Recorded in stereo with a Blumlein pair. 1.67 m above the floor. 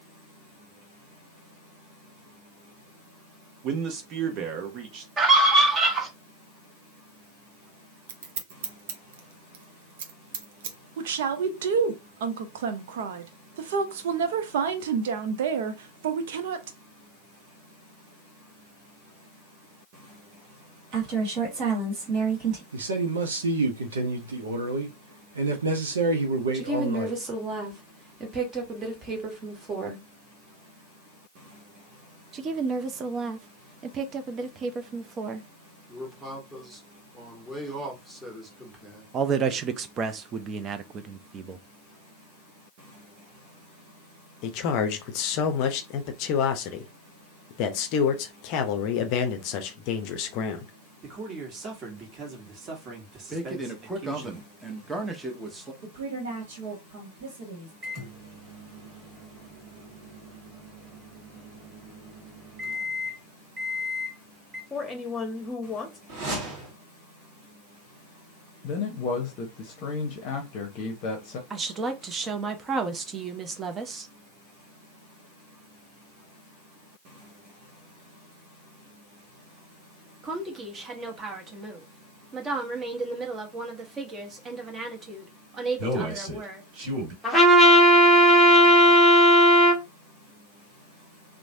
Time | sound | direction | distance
3.6 | a man speaking | 40° right | 0.9 m
5.2 | a scream | 20° right | 1.1 m
8.1 | scissors | 55° right | 0.6 m
11.0 | a woman speaking | 55° right | 0.7 m
20.9 | a woman speaking | 40° right | 1.8 m
22.7 | a man speaking | 65° right | 0.6 m
26.5 | a woman speaking | 25° right | 1.4 m
32.3 | a woman speaking | 30° right | 0.6 m
35.9 | a man speaking | 10° right | 1.3 m
39.1 | a man speaking | 25° right | 0.5 m
44.4 | a man speaking | 40° left | 0.6 m
51.0 | a man speaking | 25° right | 1.3 m
53.3 | a man speaking | 10° right | 0.9 m
55.8 | a woman speaking | 55° right | 1.3 m
57.8 | a microwave | 30° right | 1.7 m
64.7 | a woman speaking | 10° left | 1.2 m
66.1 | a whoosh | 45° right | 1.5 m
68.6 | a man speaking | 40° left | 0.8 m
71.5 | a woman speaking | 20° right | 0.7 m
80.2 | a woman speaking | 20° right | 1.1 m
85.8 | a man speaking | 40° right | 1.8 m
87.2 | a trumpet | 5° right | 1.2 m